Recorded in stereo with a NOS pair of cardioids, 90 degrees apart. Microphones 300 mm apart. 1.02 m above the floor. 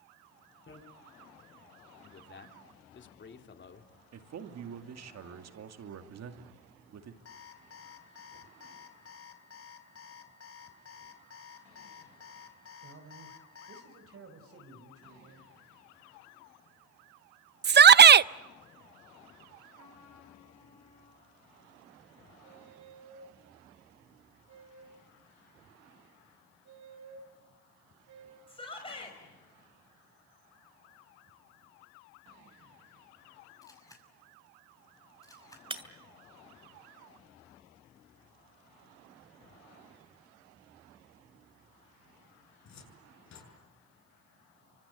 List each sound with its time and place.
0.7 s a bicycle bell: 40° left, 8.5 m
2.0 s a man speaking: 40° left, 3 m
4.1 s a man speaking: 60° right, 2.5 m
7.2 s an alarm clock: 50° left, 4 m
12.8 s a man speaking: 50° right, 5 m
17.6 s a shout: 35° right, 0.7 m
19.8 s a trumpet: 65° left, 8 m
22.4 s a squeak: 70° right, 6.5 m
28.5 s a shout: 20° left, 5 m
33.6 s a camera shutter: 10° left, 6 m
35.7 s breaking glass: 20° right, 2.5 m
42.6 s a cupboard door: 65° left, 8.5 m